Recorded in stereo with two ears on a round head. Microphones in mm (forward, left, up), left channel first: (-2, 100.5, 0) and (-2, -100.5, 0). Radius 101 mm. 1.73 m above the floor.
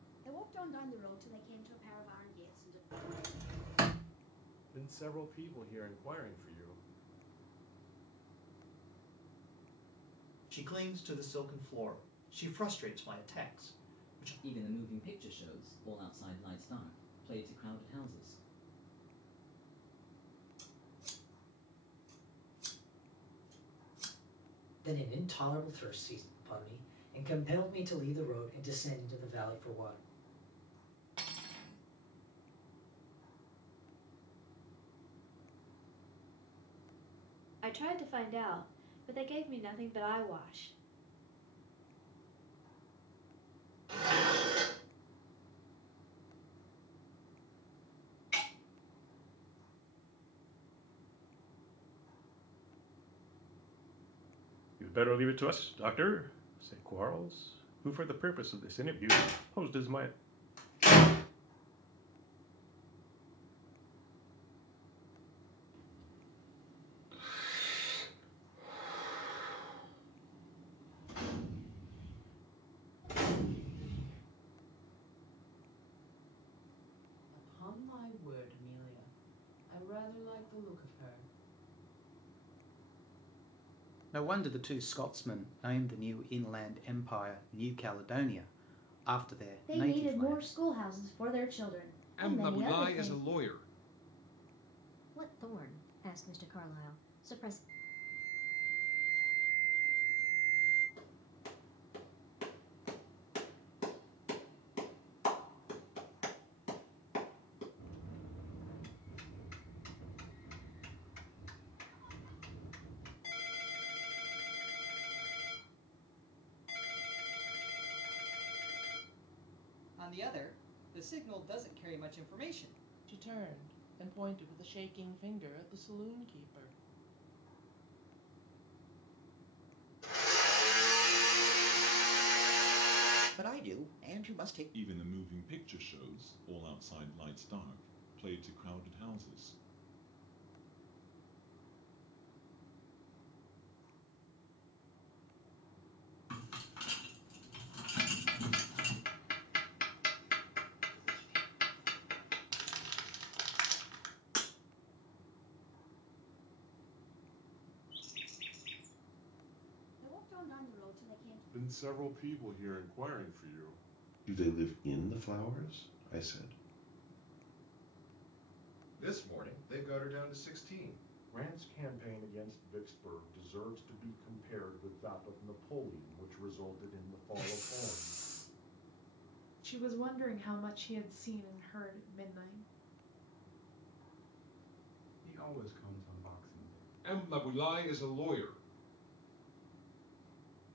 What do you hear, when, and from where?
0.2 s a woman speaking: 15° left (ahead or behind), 0.6 m; by 2.8 s 65° left (ahead or behind), 1.7 m
2.9 s a sliding door: 15° right (ahead or behind), 0.7 m
4.7 s a man speaking: 10° left (ahead or behind), 0.7 m
10.5 s a man speaking: 55° left (ahead or behind), 1.6 m
14.4 s a man speaking: 35° left (ahead or behind), 1.1 m
20.6 s scissors: 15° right (ahead or behind), 1.2 m
24.8 s a man speaking: 55° left (ahead or behind), 3 m
31.2 s cutlery clinking: 25° right (ahead or behind), 0.9 m
37.6 s a woman speaking: 30° right (ahead or behind), 0.9 m
43.9 s dishes clattering: 20° right (ahead or behind), 0.8 m
48.3 s breaking glass: 50° left (ahead or behind), 3.5 m
54.8 s a man speaking: 10° right (ahead or behind), 0.5 m
59.1 s a door slam: 35° left (ahead or behind), 1.0 m
65.7 s breathing: 20° right (ahead or behind), 1.2 m
71.0 s a gunshot: 55° left (ahead or behind), 3.5 m
73.0 s a gunshot: 30° left (ahead or behind), 1.5 m
77.3 s a woman speaking: 60° left (ahead or behind), 3 m
84.1 s a man speaking: 5° left (ahead or behind), 0.5 m
89.7 s a woman speaking: 5° left (ahead or behind), 0.9 m
92.2 s a man speaking: 60° left (ahead or behind), 0.5 m
95.2 s a woman speaking: 15° left (ahead or behind), 0.6 m
97.7 s a flute: 30° right (ahead or behind), 0.7 m
101.0 s a clap: 30° left (ahead or behind), 2 m
107.8 s a bell: 35° left (ahead or behind), 3.5 m
113.2 s a ringtone: 45° left (ahead or behind), 3.5 m
120.0 s a woman speaking: 25° right (ahead or behind), 0.8 m
123.1 s a woman speaking: 25° right (ahead or behind), 0.6 m
130.0 s a blender: 50° left (ahead or behind), 2.5 m
133.4 s a man speaking: 35° right (ahead or behind), 0.6 m
134.7 s a man speaking: 30° right (ahead or behind), 0.6 m
146.3 s a rattle: 70° left (ahead or behind), 1.6 m
148.0 s ticking: 40° left (ahead or behind), 0.8 m
152.5 s crumpling: 20° right (ahead or behind), 0.8 m
154.3 s breaking glass: 35° left (ahead or behind), 1.3 m
157.9 s a bird: 80° left, 1.1 m
160.0 s a woman speaking: 30° left (ahead or behind), 2 m
161.5 s a man speaking: 15° right (ahead or behind), 0.9 m
164.3 s a man speaking: 35° left (ahead or behind), 0.7 m
169.0 s a man speaking: 70° left (ahead or behind), 2 m
171.3 s a man speaking: 20° left (ahead or behind), 1.5 m
177.3 s a hiss: 80° left, 1.6 m
179.6 s a woman speaking: 50° left (ahead or behind), 1.1 m
185.2 s a man speaking: 65° left (ahead or behind), 3 m
187.0 s a man speaking: 25° left (ahead or behind), 1.5 m